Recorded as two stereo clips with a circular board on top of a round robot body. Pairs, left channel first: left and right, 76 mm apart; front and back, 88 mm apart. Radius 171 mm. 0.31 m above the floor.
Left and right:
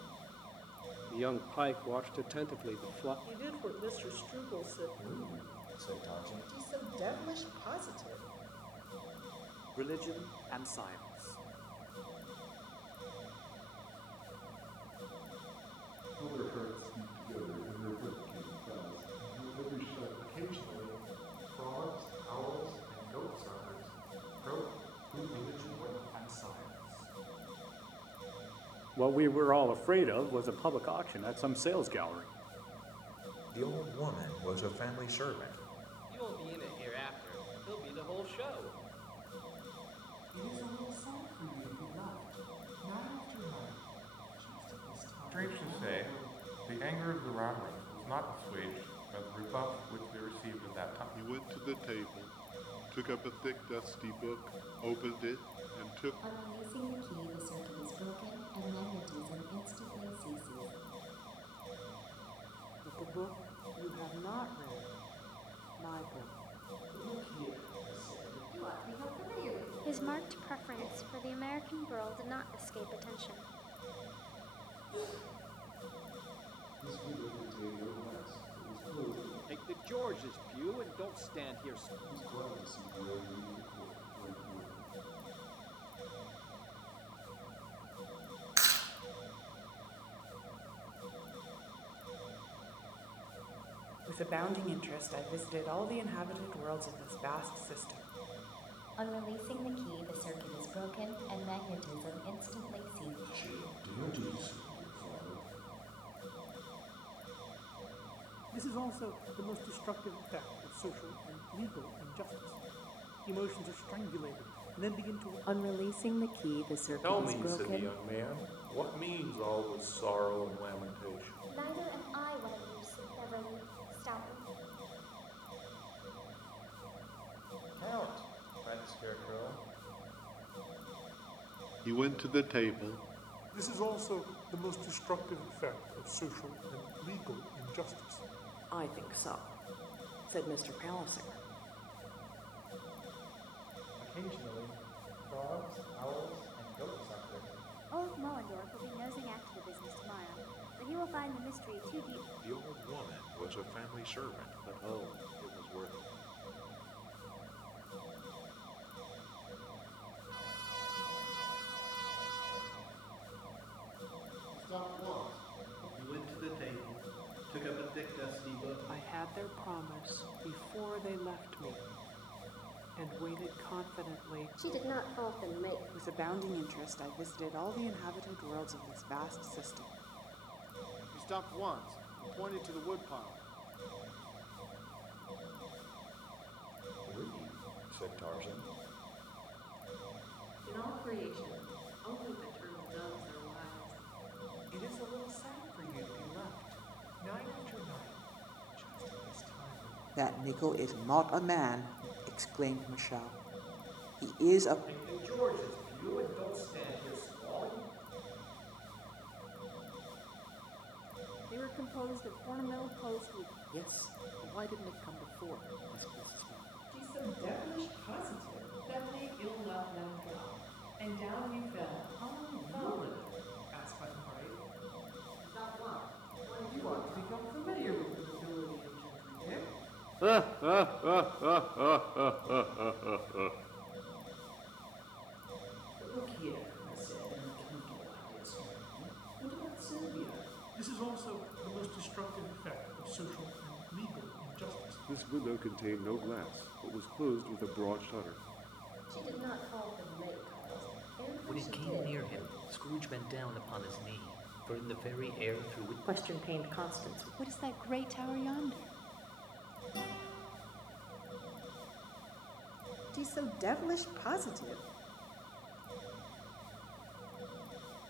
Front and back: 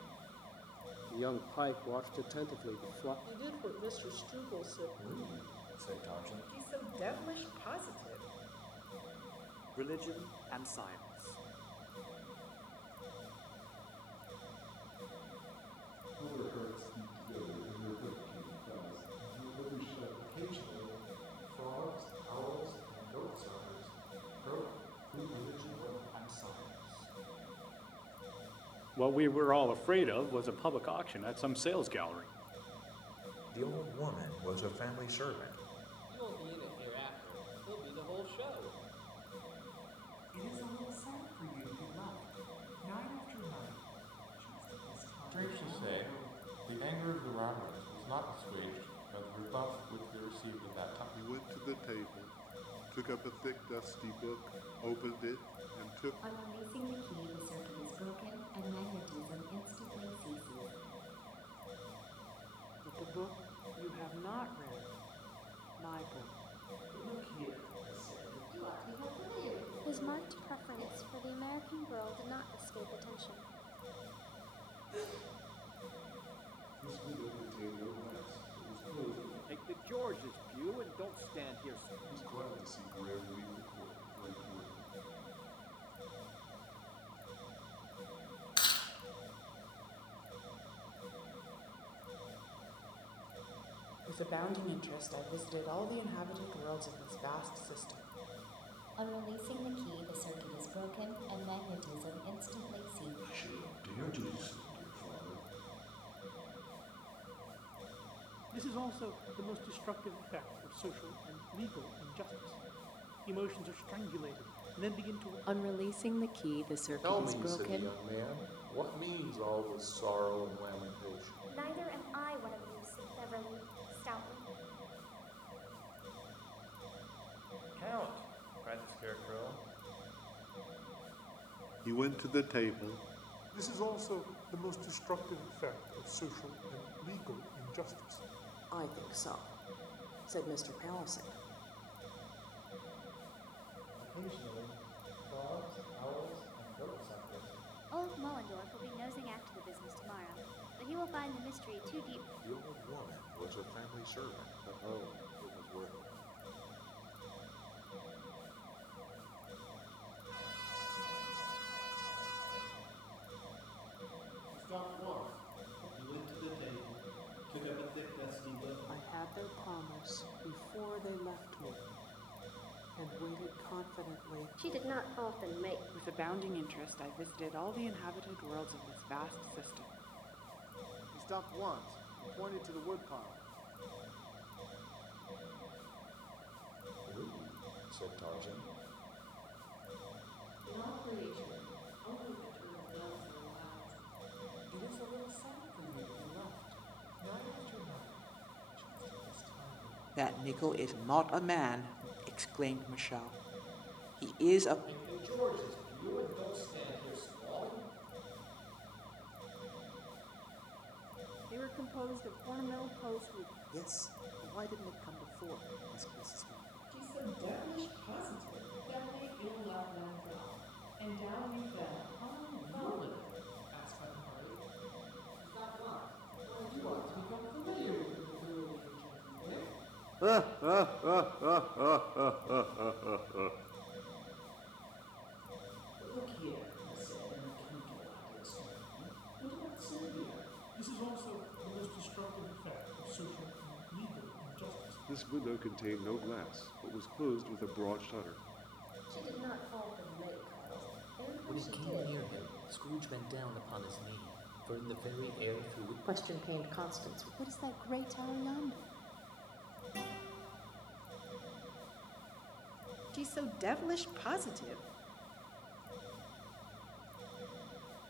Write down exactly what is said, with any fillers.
The young Pike watched attentively the fly. You did what Mister Struble said. Mm, said Tarjan. He's so devilish positive. Religion and science. Other hearts speak together in their replicating fast. Every shut occasionally, frogs, owls, and goat suckers croak through religion and science. What we were all afraid of was a public auction at some sales gallery. The old woman was a family servant. You won't be in it hereafter. He'll be the whole show. It is a little sad for you to be left, night after night. Strange to say, the anger of the Ramblers was not assuaged by the rebuff which they received at that time. He went to the table, took up a thick, dusty book, opened it, and took... On releasing the key, the circuit is broken, and magnetism instantly ceases. But the book you have not read, my book. Look here, I said. You ought to become familiar with it. His marked preference for the American girl did not escape attention. This window contained no glass. It was closed. Take the George's pew and don't stand here. He's glad to see where we leave the court. With abounding interest, I visited all the inhabited worlds of this vast system. On releasing the key, the circuit is broken, and magnetism instantly ceases. This is also the most destructive effect of social and legal injustice. Emotions are strangulated and then begin to... On releasing the key, the circuit Tell is me, broken. Tell me, said the young man, what means all this sorrow and lamentation? Neither am I one of you, said Beverly stoutly. Count, cried the Scarecrow. He went to the table. This is also the most destructive effect of social and legal injustice. I think so, said Mister Palliser. Occasionally, frogs, owls, and goat suckers. Old Mullendorf will be nosing after the business tomorrow, but he will find the mystery too deep. The old woman was a family servant, but oh, it was worth it. Stopped once. He went to the table, took up a thick, dusty book. I had their promise before they left me, and waited confidently. She did not often make. With abounding interest, I visited all the inhabited worlds of this vast system. He stopped once and pointed to the woodpile. Ooh, said Tarzan. In all creation, only the turtle doves are alive. It is a little sad for you to be left, night after night, just at this time. That nickel is not a man, exclaimed Michelle. He is a... Hey, George, you and don't stand here squalling. They were composed of ornamental posts with... Yes, but why didn't it come before? asked Missus Mott. She's so devilish positive. Beverly, il la la. And down you fell. Oh, no. Asked Button Heart. Stop what? Well, you ought to become familiar with the ability of gentlemen. Look here, I said, and I can't get out this one. What about Sylvia? This is also the most destructive effect of social and legal injustice. This window contained no glass, but was closed with a broad shutter. She did not fall from the lake, Carl. When it came did. near him, Scrooge bent down upon his knee, for in the very air through which question pained Constance. What is that gray tower yonder? She's so devilish positive.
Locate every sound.
1.1 s a man speaking: 20° right, 1.1 m
3.2 s a woman speaking: 150° right, 2 m
5.0 s a man speaking: 120° left, 2.5 m
6.5 s a woman speaking: 70° right, 3 m
9.8 s a man speaking: 50° left, 1.3 m
16.2 s a man speaking: 25° right, 4.5 m
20.2 s a man speaking: 165° right, 6.5 m
25.3 s a man speaking: 140° right, 4.5 m
29.0 s a man speaking: 80° right, 1.0 m
33.5 s a man speaking: 50° left, 2.5 m
36.1 s a man speaking: 175° left, 2 m
40.3 s a woman speaking: 65° right, 4.5 m
45.3 s a man speaking: 160° right, 3 m
51.1 s a man speaking: 25° right, 1.4 m
56.2 s a woman speaking: 105° right, 4.5 m
62.9 s a woman speaking: 75° left, 1.8 m
66.9 s a man speaking: 120° left, 7 m
68.5 s a woman speaking: 160° right, 5 m
69.8 s a woman speaking: 10° left, 1.3 m
74.9 s a sneeze: 105° left, 8.5 m
76.8 s a man speaking: 115° left, 9.5 m
79.5 s a man speaking: 155° right, 0.9 m
82.0 s a man speaking: 85° left, 4 m
88.6 s chewing: 40° right, 1.5 m
94.1 s a woman speaking: 30° right, 2.5 m
99.0 s a woman speaking: 165° left, 3 m
103.2 s a man speaking: 85° right, 6.5 m
108.5 s a man speaking: 110° left, 1.2 m
115.5 s a woman speaking: 95° left, 0.9 m
117.0 s a man speaking: 145° left, 2.5 m
121.5 s a woman speaking: 115° right, 2.5 m
127.8 s a man speaking: 115° left, 3 m
131.8 s a man speaking: 35° right, 1.3 m
133.5 s a man speaking: 45° left, 1.6 m
138.7 s a woman speaking: 25° left, 2.0 m
144.0 s a man speaking: 15° left, 3 m
147.9 s a woman speaking: 95° right, 1.6 m
152.4 s a man speaking: 15° right, 1.7 m
154.7 s a man speaking: 165° right, 1.6 m
160.3 s a trumpet: 120° right, 5.5 m
164.5 s a man speaking: 115° left, 8 m
166.0 s a man speaking: 20° right, 7 m
168.9 s a woman speaking: 25° right, 1.6 m
174.6 s a woman speaking: 110° left, 2 m
175.9 s a woman speaking: 110° right, 1.1 m
181.1 s a man speaking: 170° right, 1.3 m
187.1 s a man speaking: 155° right, 2.5 m
190.6 s a woman speaking: 5° left, 6.5 m
194.7 s a woman speaking: 170° left, 3 m
200.2 s a woman speaking: 100° right, 1.2 m
204.9 s a man speaking: 150° right, 6 m
211.5 s a woman speaking: 130° left, 1.2 m
213.7 s a man speaking: 35° left, 1.4 m
216.9 s a woman speaking: 160° left, 8 m
218.9 s a woman speaking: 25° right, 9.5 m
222.2 s a woman speaking: 30° right, 3.5 m
225.4 s a man speaking: 175° right, 6 m
226.7 s a woman speaking: 25° left, 4 m
230.2 s laughter: 155° right, 1.0 m
236.0 s a man speaking: 25° right, 9.5 m
240.8 s a man speaking: 10° right, 5 m
245.1 s a man speaking: 65° right, 1.1 m
249.1 s a woman speaking: 135° right, 3 m
251.5 s a man speaking: 165° left, 2.5 m
256.1 s a woman speaking: 145° right, 1.6 m
257.4 s a woman speaking: 15° left, 1.4 m
259.9 s a guitar: 115° left, 8.5 m
263.1 s a woman speaking: 95° left, 1.6 m